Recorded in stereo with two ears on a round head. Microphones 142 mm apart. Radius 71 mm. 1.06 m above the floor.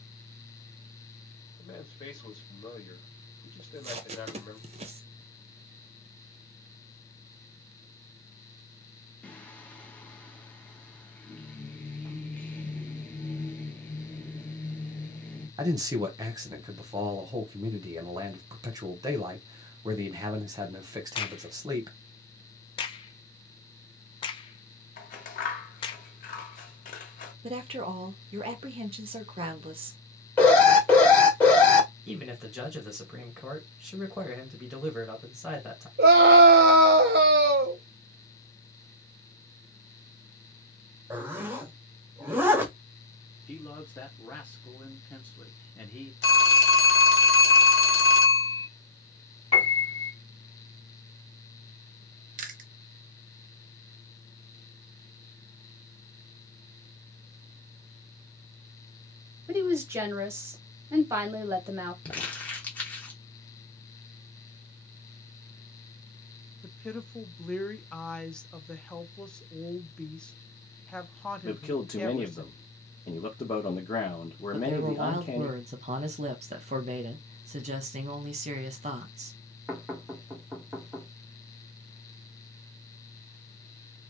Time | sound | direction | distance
1.6 | a man speaking | 25° left (ahead or behind) | 1.6 m
3.6 | tape being pulled | 40° right (ahead or behind) | 0.6 m
9.2 | singing | 10° left (ahead or behind) | 0.6 m
15.6 | a man speaking | 25° right (ahead or behind) | 1.0 m
21.1 | a crack | 30° left (ahead or behind) | 0.5 m
25.0 | scissors | 50° left (ahead or behind) | 1.1 m
27.4 | a woman speaking | 35° right (ahead or behind) | 0.7 m
30.4 | an alarm | 10° left (ahead or behind) | 1.9 m
32.1 | a man speaking | centre (ahead or behind) | 1.8 m
36.0 | a scream | 65° right (ahead or behind) | 0.5 m
41.1 | a zipper | 15° right (ahead or behind) | 0.8 m
43.5 | a man speaking | 10° left (ahead or behind) | 0.9 m
46.2 | a phone ringing | 75° left (ahead or behind) | 1.2 m
49.5 | a piano | 40° left (ahead or behind) | 1.9 m
52.4 | chewing | 55° right (ahead or behind) | 0.7 m
59.5 | a woman speaking | 15° right (ahead or behind) | 0.9 m
62.0 | crumpling | 10° left (ahead or behind) | 1.1 m
66.6 | a woman speaking | 5° left (ahead or behind) | 0.6 m
71.4 | a man speaking | 25° left (ahead or behind) | 0.9 m
74.5 | a man speaking | 45° right (ahead or behind) | 0.7 m
79.7 | knocking | 5° right (ahead or behind) | 1.5 m